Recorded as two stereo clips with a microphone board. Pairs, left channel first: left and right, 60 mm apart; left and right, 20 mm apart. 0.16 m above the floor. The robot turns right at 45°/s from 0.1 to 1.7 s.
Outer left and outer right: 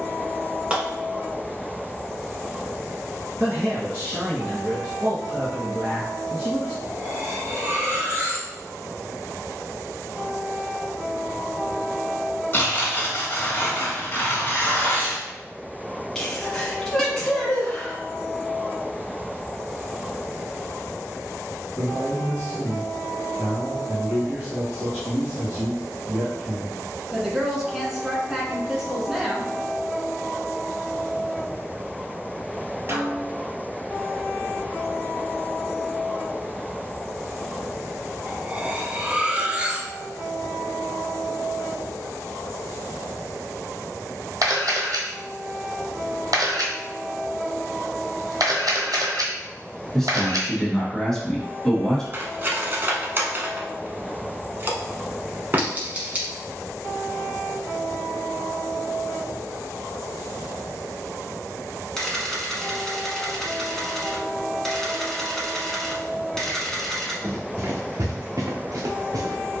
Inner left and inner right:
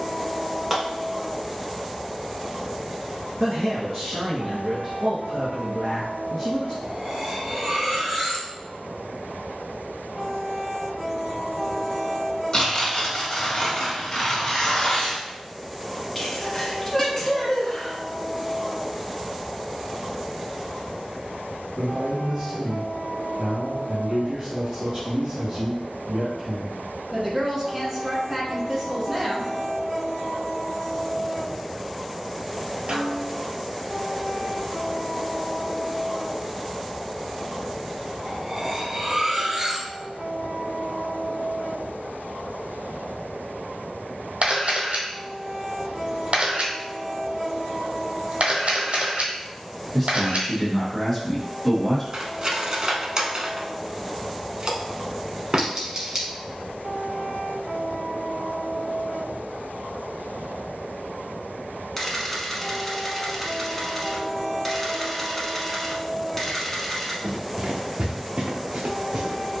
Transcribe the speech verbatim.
Her hair was shiny under it, all purple and black, and she looked... Confide this to me, now, and give yourself such ease as you yet can. But the girls can't start packing pistols now. This time she did not grasp me, but watched.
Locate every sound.
0.7 s a clap: 15° right (ahead or behind), 1.4 m; by 0.8 s 20° right (ahead or behind), 1.4 m
3.4 s a man speaking: 25° right (ahead or behind), 1.7 m
6.8 s cutlery clinking: 30° right (ahead or behind), 1.8 m
12.5 s tearing paper: 35° left (ahead or behind), 1.8 m
16.1 s a sneeze: 10° left (ahead or behind), 1.1 m
21.8 s a man speaking: 10° right (ahead or behind), 1.9 m
27.1 s a woman speaking: 10° right (ahead or behind), 1.5 m
32.9 s a snare drum: 50° right (ahead or behind), 0.9 m
38.2 s cutlery clinking: 20° right (ahead or behind), 0.7 m
44.4 s a camera shutter: 80° right, 1.3 m
49.9 s a man speaking: 10° left (ahead or behind), 1.6 m
52.1 s cutlery clinking: 40° right (ahead or behind), 0.8 m
55.6 s scissors: 30° right (ahead or behind), 1.3 m
62.0 s a camera shutter: 10° left (ahead or behind), 1.2 m
67.2 s running footsteps: 40° right (ahead or behind), 1.8 m; by 69.3 s 70° right (ahead or behind), 1.1 m